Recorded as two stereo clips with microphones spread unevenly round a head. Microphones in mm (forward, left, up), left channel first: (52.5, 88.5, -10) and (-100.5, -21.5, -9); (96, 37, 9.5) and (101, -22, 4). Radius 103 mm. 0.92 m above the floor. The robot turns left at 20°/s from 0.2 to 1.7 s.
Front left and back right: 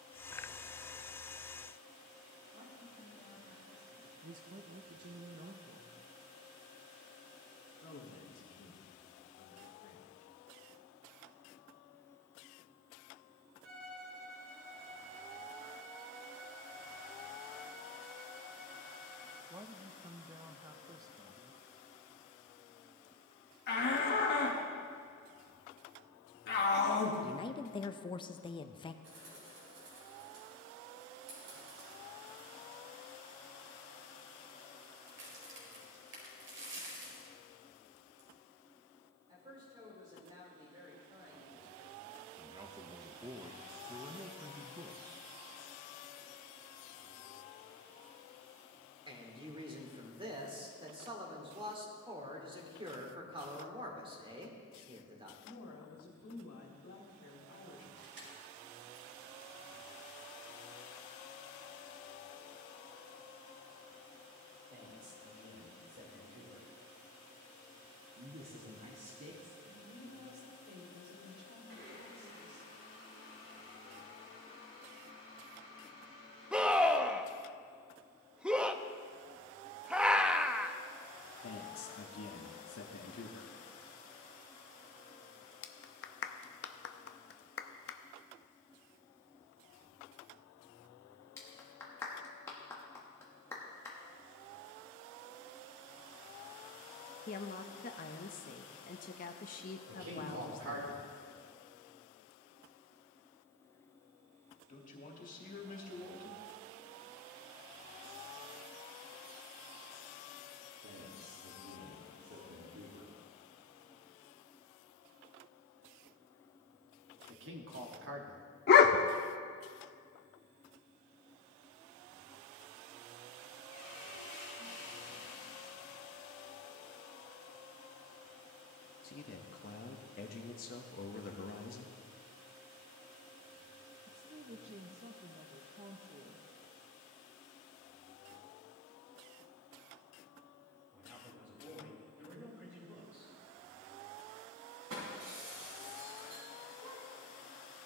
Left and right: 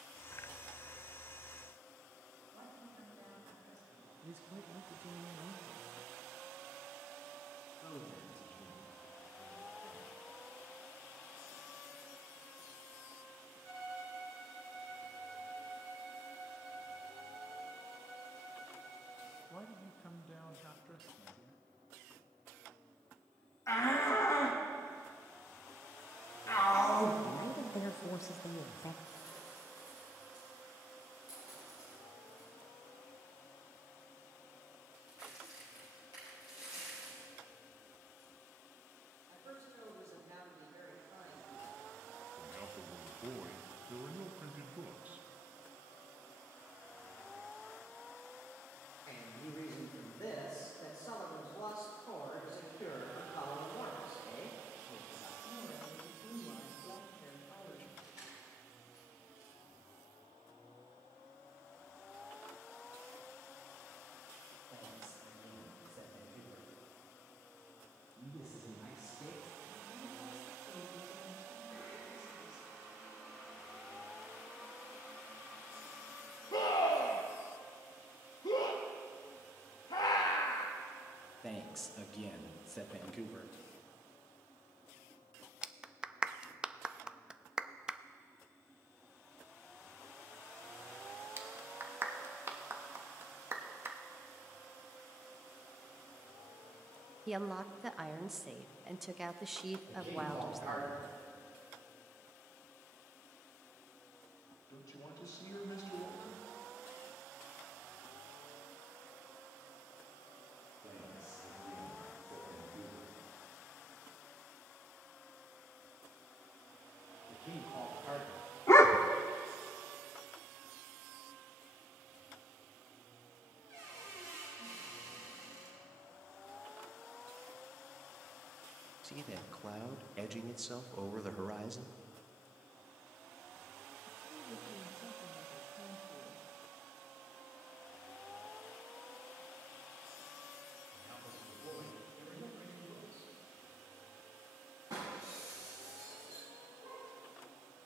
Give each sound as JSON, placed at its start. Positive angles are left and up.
{"t": 2.5, "sound": "a man speaking", "azimuth_deg": -85, "distance_m": 4.0}
{"t": 4.2, "sound": "a man speaking", "azimuth_deg": -115, "distance_m": 0.5}
{"t": 7.8, "sound": "a man speaking", "azimuth_deg": 25, "distance_m": 1.9}
{"t": 13.6, "sound": "a violin", "azimuth_deg": -100, "distance_m": 1.6}
{"t": 19.5, "sound": "a man speaking", "azimuth_deg": -170, "distance_m": 0.6}
{"t": 23.7, "sound": "a shout", "azimuth_deg": 65, "distance_m": 1.3}
{"t": 27.2, "sound": "a man speaking", "azimuth_deg": 90, "distance_m": 0.6}
{"t": 29.0, "sound": "a bird", "azimuth_deg": -130, "distance_m": 4.0}
{"t": 35.1, "sound": "a crack", "azimuth_deg": -160, "distance_m": 4.0}
{"t": 39.3, "sound": "a man speaking", "azimuth_deg": -75, "distance_m": 4.0}
{"t": 42.4, "sound": "a man speaking", "azimuth_deg": -85, "distance_m": 0.8}
{"t": 49.1, "sound": "a man speaking", "azimuth_deg": 150, "distance_m": 2.0}
{"t": 55.4, "sound": "a woman speaking", "azimuth_deg": 35, "distance_m": 2.5}
{"t": 58.0, "sound": "keys jangling", "azimuth_deg": -160, "distance_m": 4.0}
{"t": 64.7, "sound": "a man speaking", "azimuth_deg": -95, "distance_m": 3.5}
{"t": 68.2, "sound": "a man speaking", "azimuth_deg": -155, "distance_m": 1.7}
{"t": 69.6, "sound": "a woman speaking", "azimuth_deg": -100, "distance_m": 2.5}
{"t": 71.7, "sound": "a blender", "azimuth_deg": -155, "distance_m": 4.0}
{"t": 76.5, "sound": "a scream", "azimuth_deg": 130, "distance_m": 0.8}
{"t": 81.4, "sound": "a man speaking", "azimuth_deg": 10, "distance_m": 1.4}
{"t": 85.6, "sound": "a clap", "azimuth_deg": -10, "distance_m": 0.5}
{"t": 91.4, "sound": "a clap", "azimuth_deg": -40, "distance_m": 1.1}
{"t": 97.3, "sound": "a woman speaking", "azimuth_deg": -5, "distance_m": 0.8}
{"t": 99.9, "sound": "a man speaking", "azimuth_deg": -130, "distance_m": 3.5}
{"t": 104.7, "sound": "a man speaking", "azimuth_deg": 80, "distance_m": 2.0}
{"t": 110.8, "sound": "a man speaking", "azimuth_deg": -115, "distance_m": 1.8}
{"t": 117.3, "sound": "a man speaking", "azimuth_deg": -160, "distance_m": 1.6}
{"t": 118.7, "sound": "a dog barking", "azimuth_deg": 65, "distance_m": 0.8}
{"t": 123.7, "sound": "a squeak", "azimuth_deg": -75, "distance_m": 4.0}
{"t": 129.0, "sound": "a man speaking", "azimuth_deg": -5, "distance_m": 1.0}
{"t": 134.1, "sound": "a woman speaking", "azimuth_deg": 170, "distance_m": 0.6}
{"t": 140.9, "sound": "a man speaking", "azimuth_deg": -60, "distance_m": 4.5}
{"t": 144.9, "sound": "breaking glass", "azimuth_deg": -130, "distance_m": 5.0}